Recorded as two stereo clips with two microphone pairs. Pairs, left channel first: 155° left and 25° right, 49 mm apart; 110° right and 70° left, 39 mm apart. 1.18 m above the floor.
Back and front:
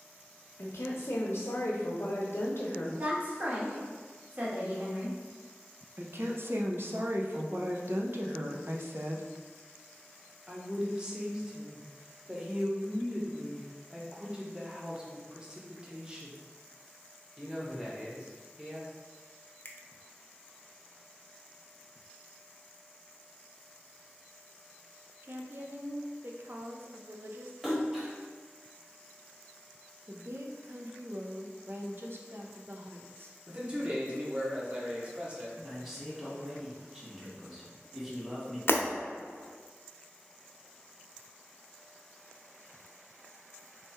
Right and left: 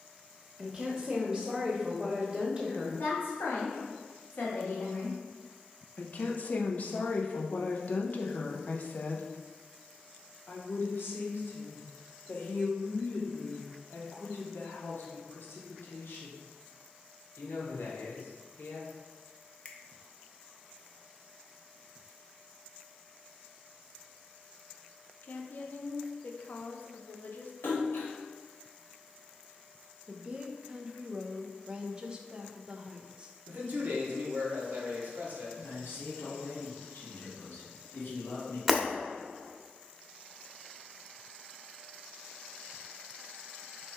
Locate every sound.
0.6 s a woman speaking: 140° left, 0.8 m
3.0 s a woman speaking: 80° right, 1.5 m
6.0 s a woman speaking: 60° right, 0.7 m
10.5 s a woman speaking: 95° right, 1.0 m
17.4 s a man speaking: 95° right, 1.2 m
19.6 s a finger snap: 165° right, 0.5 m
25.2 s a woman speaking: 65° right, 0.5 m
27.6 s a splash: 100° right, 1.3 m
30.1 s a woman speaking: 5° left, 0.6 m
33.5 s a man speaking: 35° left, 1.2 m
35.6 s a man speaking: 100° right, 1.5 m
38.7 s breaking glass: 155° left, 0.9 m